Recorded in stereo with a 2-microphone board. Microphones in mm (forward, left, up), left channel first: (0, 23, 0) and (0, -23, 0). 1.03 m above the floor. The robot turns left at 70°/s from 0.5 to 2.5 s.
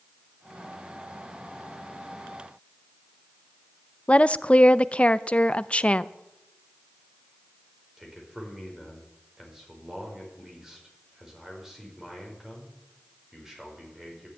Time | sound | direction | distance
4.1 | a woman speaking | 30° left (ahead or behind) | 0.5 m
8.0 | a man speaking | 10° right (ahead or behind) | 5 m